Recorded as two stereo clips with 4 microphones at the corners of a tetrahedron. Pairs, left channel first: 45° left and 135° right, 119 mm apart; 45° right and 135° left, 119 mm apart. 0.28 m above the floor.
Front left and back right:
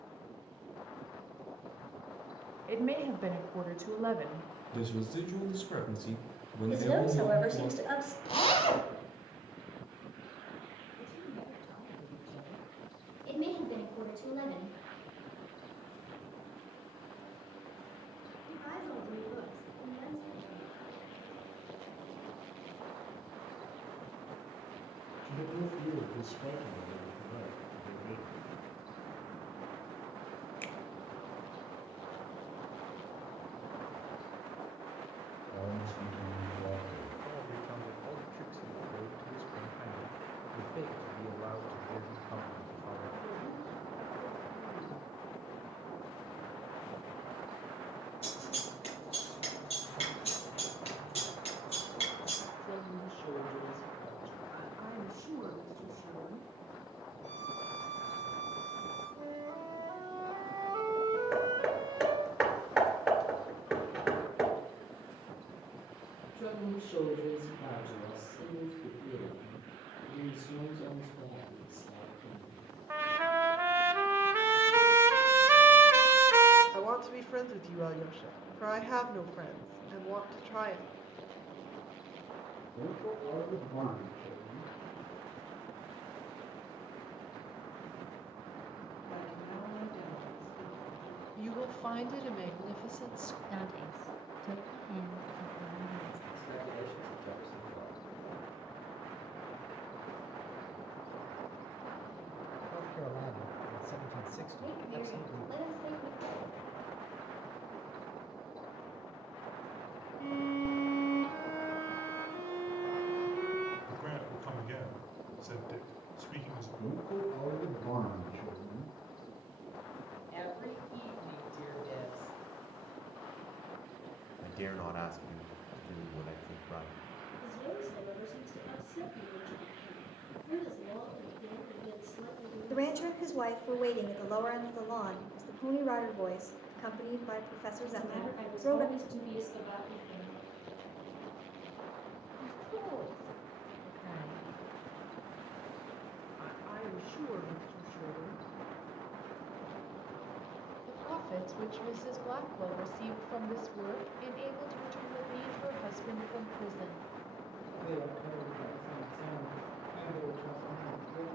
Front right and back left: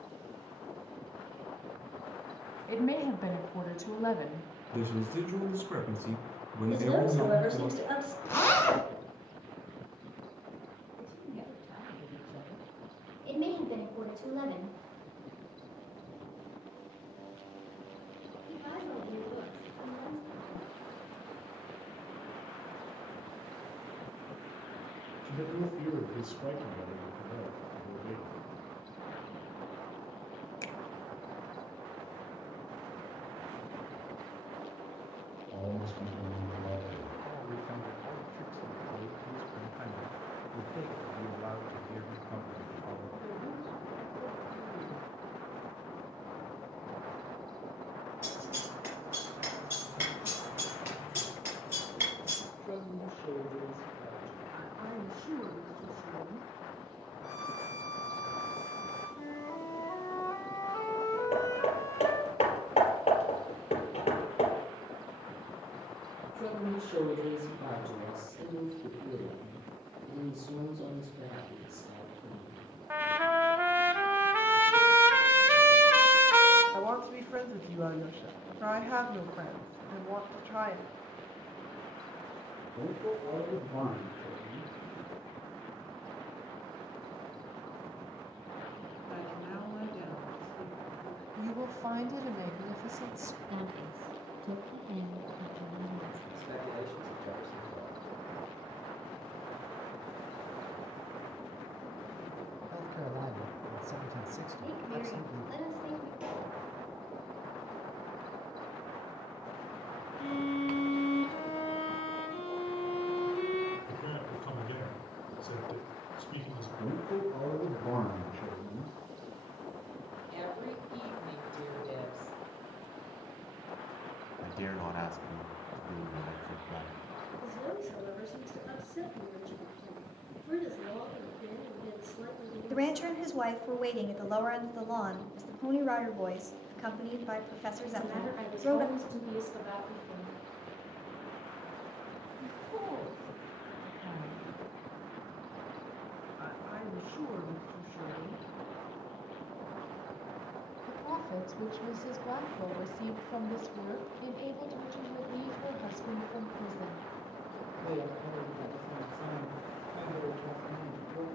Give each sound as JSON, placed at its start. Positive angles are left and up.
{"t": 2.6, "sound": "a woman speaking", "azimuth_deg": -80, "distance_m": 1.2}
{"t": 4.7, "sound": "a man speaking", "azimuth_deg": 70, "distance_m": 2.0}
{"t": 6.7, "sound": "a woman speaking", "azimuth_deg": 145, "distance_m": 2.5}
{"t": 8.2, "sound": "a zipper", "azimuth_deg": 20, "distance_m": 1.5}
{"t": 10.9, "sound": "a woman speaking", "azimuth_deg": 60, "distance_m": 5.0}
{"t": 13.2, "sound": "a woman speaking", "azimuth_deg": 90, "distance_m": 5.0}
{"t": 18.5, "sound": "a woman speaking", "azimuth_deg": -10, "distance_m": 3.0}
{"t": 25.2, "sound": "a man speaking", "azimuth_deg": 55, "distance_m": 3.0}
{"t": 30.6, "sound": "a finger snap", "azimuth_deg": -15, "distance_m": 0.9}
{"t": 35.5, "sound": "a man speaking", "azimuth_deg": 45, "distance_m": 6.5}
{"t": 37.2, "sound": "a man speaking", "azimuth_deg": 175, "distance_m": 1.2}
{"t": 43.2, "sound": "a woman speaking", "azimuth_deg": 45, "distance_m": 4.0}
{"t": 48.2, "sound": "scissors", "azimuth_deg": 65, "distance_m": 5.0}
{"t": 52.6, "sound": "a woman speaking", "azimuth_deg": 25, "distance_m": 3.0}
{"t": 54.5, "sound": "a woman speaking", "azimuth_deg": 175, "distance_m": 1.9}
{"t": 57.2, "sound": "a violin", "azimuth_deg": 50, "distance_m": 3.0}
{"t": 59.2, "sound": "a flute", "azimuth_deg": -100, "distance_m": 1.1}
{"t": 61.3, "sound": "hammering", "azimuth_deg": -50, "distance_m": 2.0}
{"t": 66.3, "sound": "a woman speaking", "azimuth_deg": 90, "distance_m": 3.5}
{"t": 72.9, "sound": "a trumpet", "azimuth_deg": 180, "distance_m": 0.9}
{"t": 76.7, "sound": "a woman speaking", "azimuth_deg": 125, "distance_m": 1.0}
{"t": 82.8, "sound": "a man speaking", "azimuth_deg": 70, "distance_m": 3.5}
{"t": 89.1, "sound": "a woman speaking", "azimuth_deg": 35, "distance_m": 2.5}
{"t": 91.4, "sound": "a woman speaking", "azimuth_deg": 120, "distance_m": 1.1}
{"t": 93.5, "sound": "a woman speaking", "azimuth_deg": 135, "distance_m": 1.7}
{"t": 96.3, "sound": "a man speaking", "azimuth_deg": 85, "distance_m": 4.5}
{"t": 102.7, "sound": "a man speaking", "azimuth_deg": 100, "distance_m": 1.1}
{"t": 104.6, "sound": "a woman speaking", "azimuth_deg": -160, "distance_m": 2.0}
{"t": 106.2, "sound": "a pop", "azimuth_deg": 55, "distance_m": 2.5}
{"t": 110.2, "sound": "a violin", "azimuth_deg": -25, "distance_m": 2.0}
{"t": 113.9, "sound": "a man speaking", "azimuth_deg": -55, "distance_m": 2.0}
{"t": 116.8, "sound": "a man speaking", "azimuth_deg": 45, "distance_m": 3.5}
{"t": 120.3, "sound": "a woman speaking", "azimuth_deg": 115, "distance_m": 3.0}
{"t": 124.4, "sound": "a man speaking", "azimuth_deg": 0, "distance_m": 1.2}
{"t": 127.4, "sound": "a woman speaking", "azimuth_deg": 45, "distance_m": 4.0}
{"t": 132.7, "sound": "a woman speaking", "azimuth_deg": 50, "distance_m": 1.3}
{"t": 137.8, "sound": "a woman speaking", "azimuth_deg": 65, "distance_m": 3.5}
{"t": 142.4, "sound": "a woman speaking", "azimuth_deg": 140, "distance_m": 1.4}
{"t": 146.4, "sound": "a woman speaking", "azimuth_deg": 170, "distance_m": 0.9}
{"t": 150.9, "sound": "a woman speaking", "azimuth_deg": -40, "distance_m": 1.2}
{"t": 157.8, "sound": "a woman speaking", "azimuth_deg": 85, "distance_m": 3.5}